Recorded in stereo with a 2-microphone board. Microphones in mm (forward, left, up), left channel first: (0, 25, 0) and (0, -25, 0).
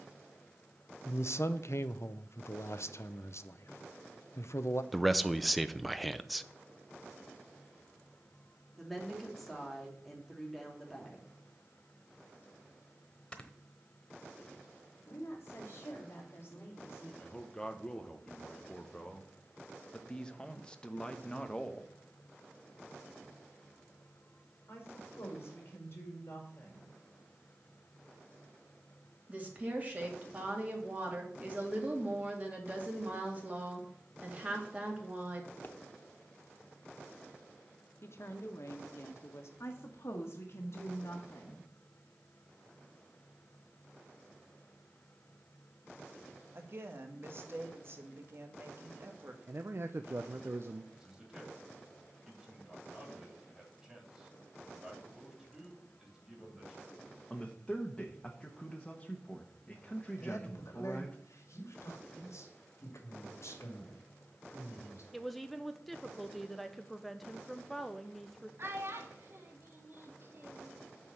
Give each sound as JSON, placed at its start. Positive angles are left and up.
{"t": 1.1, "sound": "a man speaking", "side_deg": 65, "distance_m": 0.6}
{"t": 4.9, "sound": "a man speaking", "side_deg": 0, "distance_m": 0.5}
{"t": 8.8, "sound": "a woman speaking", "side_deg": 5, "distance_m": 2.5}
{"t": 13.3, "sound": "snoring", "side_deg": 20, "distance_m": 1.0}
{"t": 15.1, "sound": "a woman speaking", "side_deg": 50, "distance_m": 3.5}
{"t": 17.2, "sound": "a man speaking", "side_deg": 15, "distance_m": 1.0}
{"t": 19.9, "sound": "a man speaking", "side_deg": 20, "distance_m": 1.0}
{"t": 24.7, "sound": "a woman speaking", "side_deg": 50, "distance_m": 5.0}
{"t": 29.3, "sound": "a woman speaking", "side_deg": -35, "distance_m": 2.5}
{"t": 35.6, "sound": "a pop", "side_deg": 40, "distance_m": 0.9}
{"t": 38.0, "sound": "a woman speaking", "side_deg": 60, "distance_m": 1.3}
{"t": 39.6, "sound": "a woman speaking", "side_deg": 70, "distance_m": 1.3}
{"t": 46.5, "sound": "a woman speaking", "side_deg": -55, "distance_m": 1.5}
{"t": 49.5, "sound": "a man speaking", "side_deg": -55, "distance_m": 0.5}
{"t": 50.9, "sound": "a man speaking", "side_deg": -10, "distance_m": 3.5}
{"t": 57.3, "sound": "a man speaking", "side_deg": 10, "distance_m": 1.1}
{"t": 60.2, "sound": "a man speaking", "side_deg": 75, "distance_m": 2.5}
{"t": 65.1, "sound": "a woman speaking", "side_deg": 5, "distance_m": 0.7}
{"t": 68.6, "sound": "a child speaking", "side_deg": -55, "distance_m": 1.5}